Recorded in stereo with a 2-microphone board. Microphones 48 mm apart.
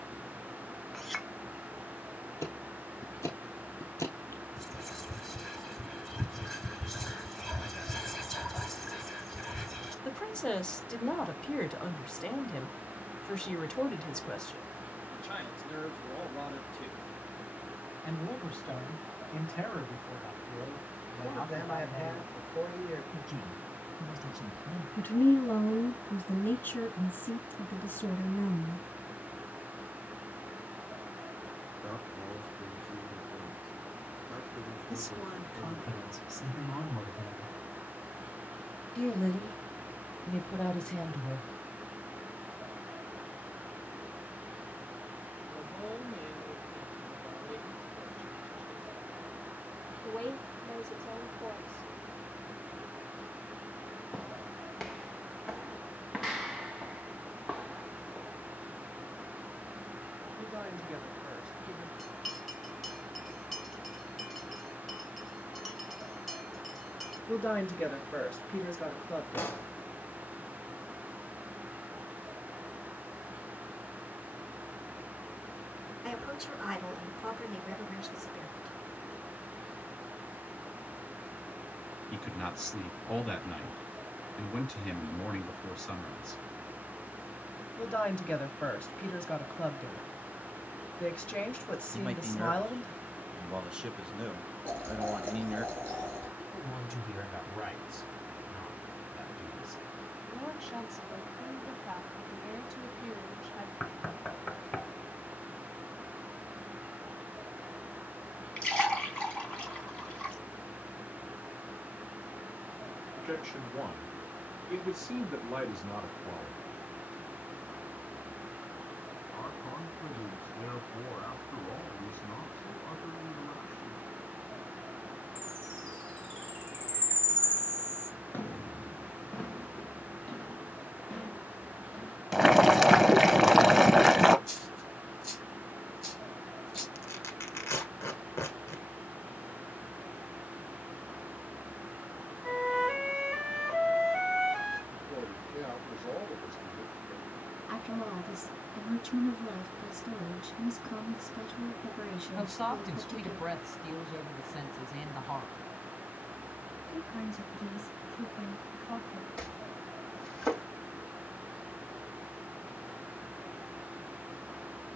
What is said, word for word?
The princess did not appear to understand him, for she retorted his question. The child's nerves were all wrought up too. And Wolverstone, in terror before that field, one of them I have had for forty years. And to me alone was the nature and seat of the disorder known. This blind confidence set him onward again. Dear Liddy, and he put out his hand to her. The wave knows its own course. We'll dine together first. Give us We'll dine together first. Peter's got a club going. I approach your idol in a properly reverential spirit. He could not sleep all that night, and went to him in the morning before sunrise. We'll dine together first. Peter's got a club dinner. They exchanged what seemed a smile of... And while the ship is new, I don't want any nervousness. People warned you here about rights, not about duties. The Lord Chancellor proved the fact that the heir to a peerage had... Objection one. It would seem that light is not a quality. Our confidence, therefore, after all, is not so utterly irrational. After all, this enrichment of life by storage must come with special preparation. How soft and sweet a breath steals over the senses and the heart. Two kinds of these frequent thoughtful.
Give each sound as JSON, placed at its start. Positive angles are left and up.
{"t": 0.9, "sound": "a clink", "side_deg": 5, "distance_m": 0.7}
{"t": 2.4, "sound": "ticking", "side_deg": 85, "distance_m": 1.1}
{"t": 4.6, "sound": "whispering", "side_deg": 10, "distance_m": 1.7}
{"t": 10.1, "sound": "a woman speaking", "side_deg": 20, "distance_m": 1.0}
{"t": 15.1, "sound": "a man speaking", "side_deg": 20, "distance_m": 4.5}
{"t": 18.0, "sound": "a man speaking", "side_deg": 35, "distance_m": 1.9}
{"t": 21.2, "sound": "a man speaking", "side_deg": 45, "distance_m": 2.5}
{"t": 23.1, "sound": "a man speaking", "side_deg": -5, "distance_m": 5.0}
{"t": 25.0, "sound": "a woman speaking", "side_deg": 45, "distance_m": 1.5}
{"t": 31.8, "sound": "a man speaking", "side_deg": 5, "distance_m": 1.8}
{"t": 34.9, "sound": "a man speaking", "side_deg": 10, "distance_m": 5.0}
{"t": 39.0, "sound": "a woman speaking", "side_deg": 20, "distance_m": 1.1}
{"t": 45.5, "sound": "a woman speaking", "side_deg": 30, "distance_m": 4.0}
{"t": 50.0, "sound": "a woman speaking", "side_deg": 25, "distance_m": 5.0}
{"t": 54.1, "sound": "footsteps", "side_deg": 20, "distance_m": 0.5}
{"t": 60.4, "sound": "a woman speaking", "side_deg": -20, "distance_m": 1.7}
{"t": 62.0, "sound": "a bell", "side_deg": 5, "distance_m": 1.5}
{"t": 67.3, "sound": "a woman speaking", "side_deg": 30, "distance_m": 3.0}
{"t": 69.3, "sound": "a pop", "side_deg": 50, "distance_m": 2.0}
{"t": 76.0, "sound": "a woman speaking", "side_deg": 0, "distance_m": 2.5}
{"t": 82.1, "sound": "a man speaking", "side_deg": 15, "distance_m": 3.0}
{"t": 87.8, "sound": "a woman speaking", "side_deg": 30, "distance_m": 1.1}
{"t": 91.9, "sound": "a man speaking", "side_deg": -15, "distance_m": 0.9}
{"t": 94.7, "sound": "boiling", "side_deg": 35, "distance_m": 3.0}
{"t": 96.4, "sound": "a man speaking", "side_deg": 10, "distance_m": 5.0}
{"t": 100.3, "sound": "a woman speaking", "side_deg": 0, "distance_m": 1.3}
{"t": 103.8, "sound": "knocking", "side_deg": 25, "distance_m": 1.0}
{"t": 108.6, "sound": "a splash", "side_deg": 25, "distance_m": 2.5}
{"t": 113.2, "sound": "a man speaking", "side_deg": -10, "distance_m": 1.5}
{"t": 119.3, "sound": "a man speaking", "side_deg": 50, "distance_m": 2.0}
{"t": 125.3, "sound": "a chime", "side_deg": 25, "distance_m": 2.5}
{"t": 128.3, "sound": "footsteps", "side_deg": 45, "distance_m": 0.6}
{"t": 132.3, "sound": "boiling", "side_deg": -5, "distance_m": 0.6}
{"t": 134.5, "sound": "a dropped coin", "side_deg": 15, "distance_m": 3.5}
{"t": 136.9, "sound": "tearing paper", "side_deg": 65, "distance_m": 1.0}
{"t": 142.4, "sound": "a flute", "side_deg": 0, "distance_m": 0.9}
{"t": 144.9, "sound": "a man speaking", "side_deg": 25, "distance_m": 3.5}
{"t": 147.7, "sound": "a woman speaking", "side_deg": -5, "distance_m": 4.0}
{"t": 152.4, "sound": "a woman speaking", "side_deg": 0, "distance_m": 1.0}
{"t": 156.9, "sound": "a woman speaking", "side_deg": 0, "distance_m": 4.0}
{"t": 159.4, "sound": "chopping", "side_deg": 20, "distance_m": 4.5}